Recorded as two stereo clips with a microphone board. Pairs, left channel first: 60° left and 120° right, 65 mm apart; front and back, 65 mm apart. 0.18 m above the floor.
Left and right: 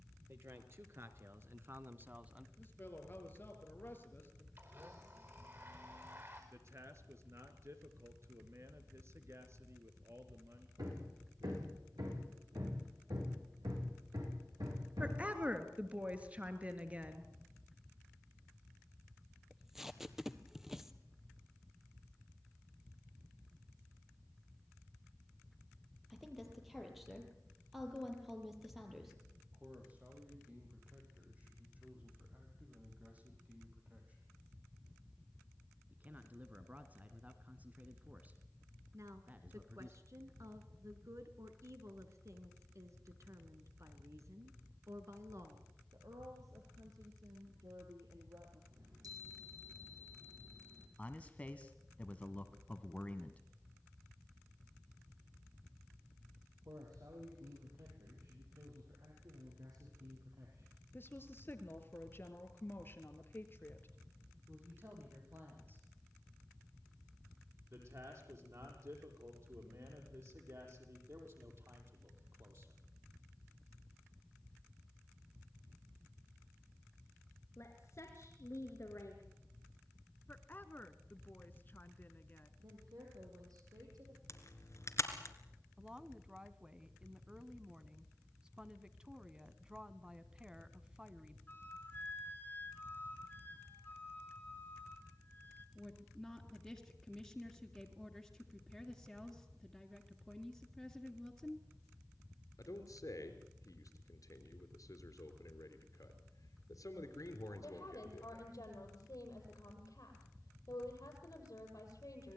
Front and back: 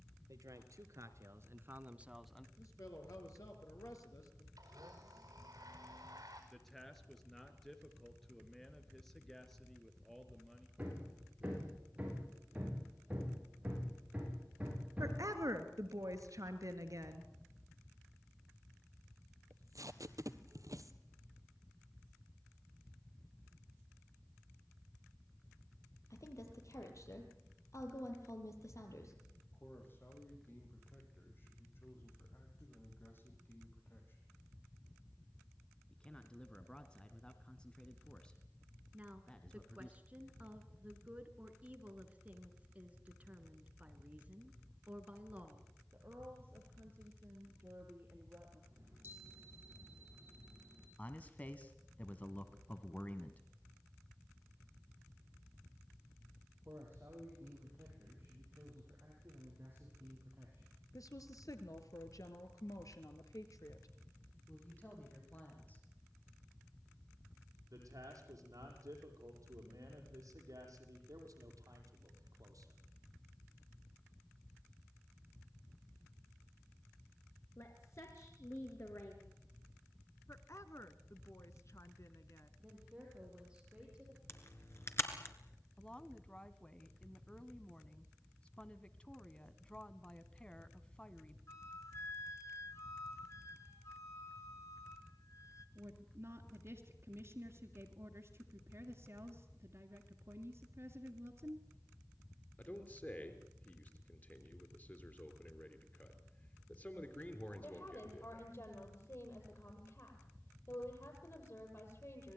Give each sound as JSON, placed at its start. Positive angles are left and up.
{"t": 0.3, "sound": "a man speaking", "azimuth_deg": -160, "distance_m": 3.0}
{"t": 2.6, "sound": "a man speaking", "azimuth_deg": 10, "distance_m": 4.0}
{"t": 4.6, "sound": "a blender", "azimuth_deg": -170, "distance_m": 5.0}
{"t": 6.5, "sound": "a man speaking", "azimuth_deg": -85, "distance_m": 3.0}
{"t": 10.8, "sound": "hammering", "azimuth_deg": -110, "distance_m": 9.5}
{"t": 15.0, "sound": "a woman speaking", "azimuth_deg": 175, "distance_m": 2.5}
{"t": 19.5, "sound": "tape being pulled", "azimuth_deg": 160, "distance_m": 1.3}
{"t": 26.1, "sound": "a woman speaking", "azimuth_deg": -30, "distance_m": 5.0}
{"t": 29.5, "sound": "a man speaking", "azimuth_deg": -50, "distance_m": 7.0}
{"t": 35.9, "sound": "a man speaking", "azimuth_deg": -70, "distance_m": 1.4}
{"t": 38.9, "sound": "a woman speaking", "azimuth_deg": -120, "distance_m": 2.5}
{"t": 45.9, "sound": "a woman speaking", "azimuth_deg": -125, "distance_m": 3.5}
{"t": 48.7, "sound": "a chime", "azimuth_deg": -125, "distance_m": 7.5}
{"t": 51.0, "sound": "a man speaking", "azimuth_deg": 25, "distance_m": 1.2}
{"t": 56.6, "sound": "a man speaking", "azimuth_deg": -125, "distance_m": 7.0}
{"t": 60.9, "sound": "a woman speaking", "azimuth_deg": 10, "distance_m": 2.5}
{"t": 64.5, "sound": "a woman speaking", "azimuth_deg": -65, "distance_m": 8.5}
{"t": 67.7, "sound": "a man speaking", "azimuth_deg": -155, "distance_m": 7.5}
{"t": 71.1, "sound": "a man speaking", "azimuth_deg": -160, "distance_m": 6.0}
{"t": 77.6, "sound": "a woman speaking", "azimuth_deg": 30, "distance_m": 2.5}
{"t": 80.3, "sound": "a woman speaking", "azimuth_deg": 10, "distance_m": 1.6}
{"t": 82.6, "sound": "a woman speaking", "azimuth_deg": -105, "distance_m": 6.5}
{"t": 84.3, "sound": "a camera shutter", "azimuth_deg": 35, "distance_m": 3.0}
{"t": 85.8, "sound": "a woman speaking", "azimuth_deg": -55, "distance_m": 1.2}
{"t": 91.5, "sound": "a flute", "azimuth_deg": 10, "distance_m": 3.0}
{"t": 95.8, "sound": "a woman speaking", "azimuth_deg": 150, "distance_m": 2.0}
{"t": 102.6, "sound": "a man speaking", "azimuth_deg": 60, "distance_m": 3.5}
{"t": 107.6, "sound": "a woman speaking", "azimuth_deg": 40, "distance_m": 7.0}